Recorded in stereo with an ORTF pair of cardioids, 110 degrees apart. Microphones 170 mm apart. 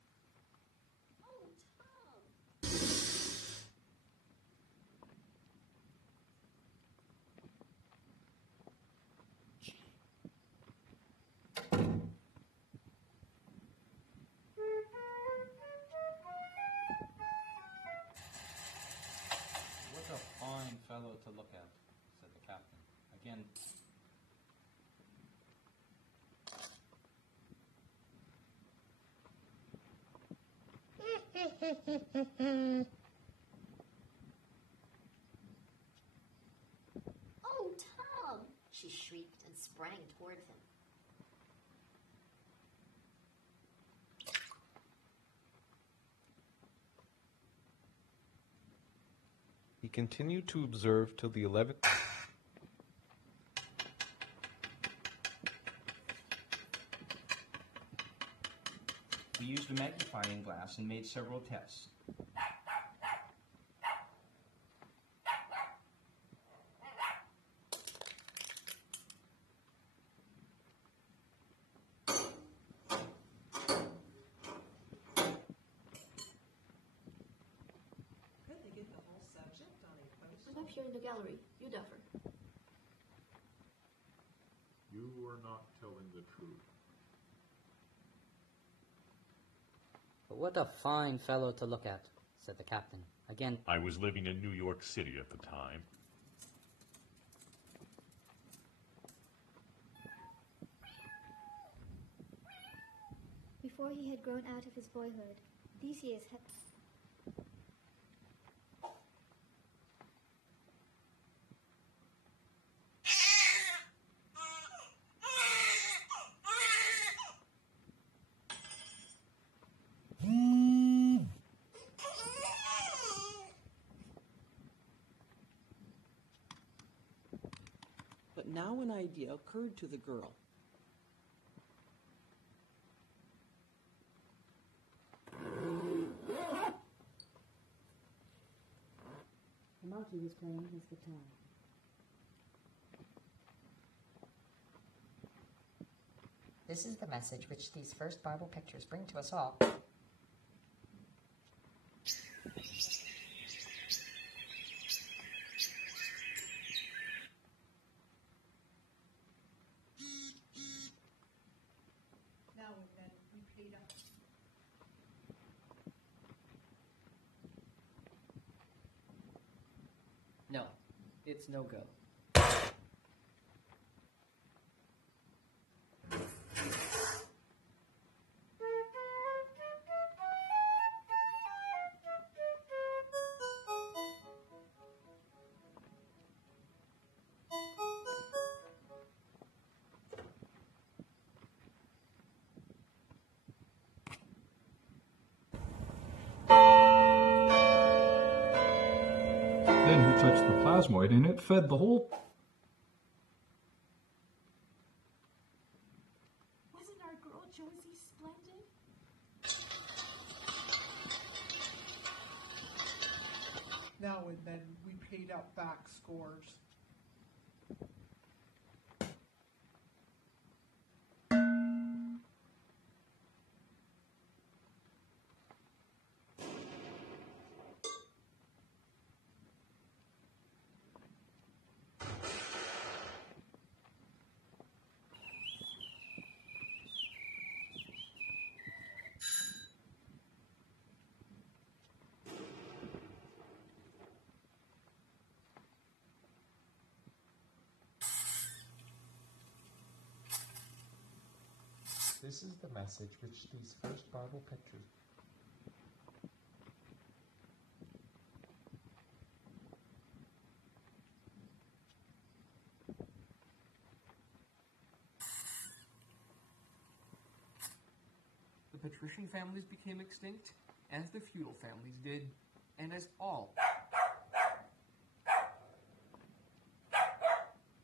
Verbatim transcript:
"What a fine fellow to look at," said the captain. Again, "Oh, Tom!" she shrieked and sprang toward him. He continued to observe till the eleventh. We used a magnifying glass and made several tests. Could they get the whole subject on a poster? I'm up here in the gallery. You duffer. You are not telling the truth. "But what a fine fellow to look at," said the captain. Again, I was living in New York City at the time. Before he had grown out of his boyhood, Theseus had... But now an idea occurred to the girl. The monkey was playing his guitar. This is the message which these first Bible pictures bring to us all. Now then, we played up. No, it's no go. Then he touched the plasmoid and it fed the whole... Wasn't our girl Josie splendid? Now and then we paid out back scores. This is the message which these first Bible pictures. The patrician families became extinct, as the feudal families did, and as all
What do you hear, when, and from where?
1.2 s a woman speaking: 35° right, 4.5 m; by 2.4 s 50° right, 4.5 m
2.6 s breathing: 60° right, 4 m
9.6 s whispering: 40° right, 0.7 m
11.6 s a door slam: 45° right, 1.9 m
14.6 s a flute: 70° right, 5.5 m
18.2 s a rattle: 5° right, 1.2 m
19.8 s a man speaking: 30° right, 2.5 m
23.6 s a dropped coin: 65° right, 5.5 m
26.5 s crushing: 30° right, 1.7 m
31.0 s laughter: 55° right, 1.0 m
37.4 s a woman speaking: 45° right, 2.5 m
44.2 s a splash: 60° right, 1.4 m
49.8 s a man speaking: 50° left, 0.5 m
51.8 s a clap: 20° right, 1.6 m
53.6 s ticking: 65° right, 1.5 m
59.4 s a man speaking: 30° right, 2.5 m
62.4 s a dog barking: 70° right, 4.5 m
67.7 s crushing: 30° right, 1.3 m
72.1 s a rattle: 25° right, 3 m
75.9 s a clink: 60° right, 5 m
78.4 s a woman speaking: 70° right, 5 m
80.5 s a woman speaking: 35° right, 2 m
84.9 s a man speaking: 30° right, 4 m
90.3 s a man speaking: 25° right, 0.8 m
93.7 s a man speaking: 55° left, 0.6 m
95.9 s typing on a keyboard: 55° right, 3 m
100.0 s a cat meowing: 70° right, 5 m
103.6 s a woman speaking: 50° right, 1.2 m
106.5 s a dropped coin: 45° right, 4.5 m
108.8 s a whoosh: 35° right, 1.6 m
113.0 s a baby crying: 55° right, 3.5 m
118.5 s cutlery clinking: 45° right, 3 m
120.2 s a phone buzzing: 35° right, 0.9 m
121.7 s a baby crying: 55° right, 4 m
126.5 s tapping: straight ahead, 1.1 m
128.4 s a woman speaking: 40° right, 0.7 m
135.3 s a zipper: 10° right, 0.8 m
139.8 s a woman speaking: 25° right, 4 m
146.7 s a man speaking: 25° right, 1.8 m
149.6 s a snare drum: 10° right, 0.8 m
152.1 s a bird: 70° right, 0.9 m
156.3 s a bell: 65° right, 5.5 m
160.0 s a phone buzzing: 30° right, 0.9 m
162.5 s a woman speaking: 70° right, 6 m
163.9 s cutlery clinking: 65° right, 3 m
170.5 s a man speaking: 60° right, 1.6 m
172.3 s a gunshot: straight ahead, 0.7 m
176.0 s crushing: 55° right, 5.5 m
178.6 s a flute: 70° right, 1.7 m
183.1 s a ringtone: 35° right, 2.5 m
190.1 s a squeak: 50° right, 3.5 m
194.1 s writing: straight ahead, 1.1 m
195.5 s a bell: 40° right, 0.6 m
199.8 s a man speaking: 20° right, 2 m
202.1 s a whoosh: 60° right, 0.7 m
206.7 s a woman speaking: 25° right, 2.5 m
209.4 s a chime: 30° right, 0.8 m
214.0 s a woman speaking: 60° right, 2 m
219.0 s a snare drum: 50° left, 0.6 m
221.3 s dishes clattering: 15° right, 2 m
226.4 s an explosion: 50° right, 1.7 m
227.8 s a cowbell: 40° right, 2 m
232.0 s an explosion: 65° right, 5.5 m
235.1 s a bird: 30° right, 3 m
239.2 s a doorbell: 5° right, 1.1 m
242.2 s an explosion: 45° right, 2.5 m
248.0 s a hiss: 40° right, 2.5 m
252.2 s a man speaking: 20° right, 1.4 m
253.8 s a snare drum: 70° right, 5 m
265.2 s a hiss: 10° right, 1.4 m
268.7 s a man speaking: 15° right, 1.5 m
273.6 s a dog barking: 60° right, 4 m